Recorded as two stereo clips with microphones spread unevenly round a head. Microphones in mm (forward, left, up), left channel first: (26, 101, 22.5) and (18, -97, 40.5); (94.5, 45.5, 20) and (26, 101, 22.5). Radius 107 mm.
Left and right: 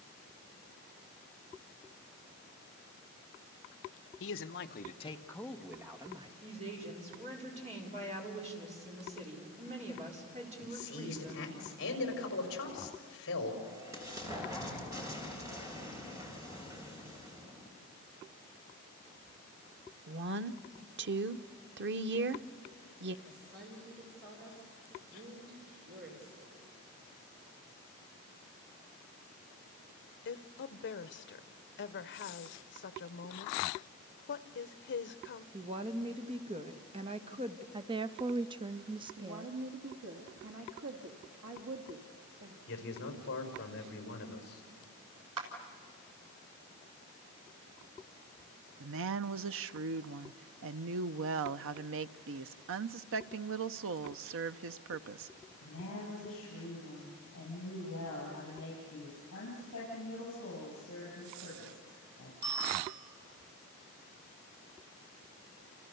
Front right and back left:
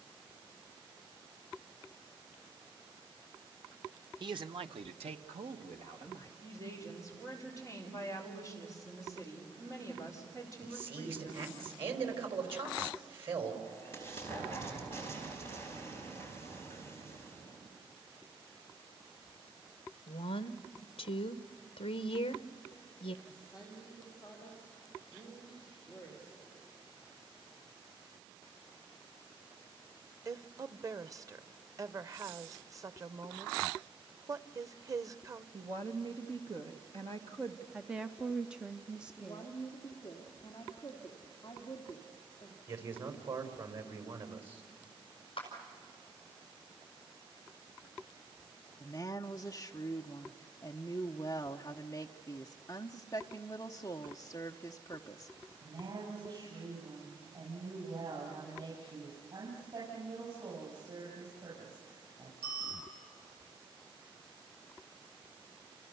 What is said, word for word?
He isn't likely to take cold without him. These agents were entertained by abolitionists in the city, and many of us had two or three. Seized an axe and in a couple of chops. Phil. One, two, three year? Yes. If a barrister ever has such a moment, what is his com- He wanted me to be good, and I could be. I therefore returned his skill. He wanted me to be good, and I could be. I would be. Yet he is not far from every one of us. The man was a shrewd one, and knew well how to make these unsuspecting little souls serve his purpose. The man was a shrewd one, and knew well how to make these unsuspecting little souls serve his purpose.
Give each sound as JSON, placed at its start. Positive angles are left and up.
{"t": 4.2, "sound": "a man speaking", "azimuth_deg": 105, "distance_m": 1.1}
{"t": 6.4, "sound": "a woman speaking", "azimuth_deg": -155, "distance_m": 4.5}
{"t": 10.6, "sound": "a man speaking", "azimuth_deg": 125, "distance_m": 5.0}
{"t": 13.7, "sound": "an explosion", "azimuth_deg": -165, "distance_m": 3.0}
{"t": 20.1, "sound": "a woman speaking", "azimuth_deg": -60, "distance_m": 0.8}
{"t": 23.2, "sound": "a woman speaking", "azimuth_deg": -135, "distance_m": 4.0}
{"t": 30.2, "sound": "a woman speaking", "azimuth_deg": 95, "distance_m": 0.9}
{"t": 35.5, "sound": "a woman speaking", "azimuth_deg": -155, "distance_m": 1.4}
{"t": 37.7, "sound": "a woman speaking", "azimuth_deg": -145, "distance_m": 0.5}
{"t": 39.2, "sound": "a woman speaking", "azimuth_deg": -110, "distance_m": 2.0}
{"t": 42.7, "sound": "a man speaking", "azimuth_deg": 130, "distance_m": 5.0}
{"t": 45.4, "sound": "a clap", "azimuth_deg": -95, "distance_m": 4.5}
{"t": 48.8, "sound": "a woman speaking", "azimuth_deg": -105, "distance_m": 0.6}
{"t": 55.6, "sound": "a woman speaking", "azimuth_deg": 105, "distance_m": 7.5}
{"t": 62.4, "sound": "a bicycle bell", "azimuth_deg": -115, "distance_m": 8.5}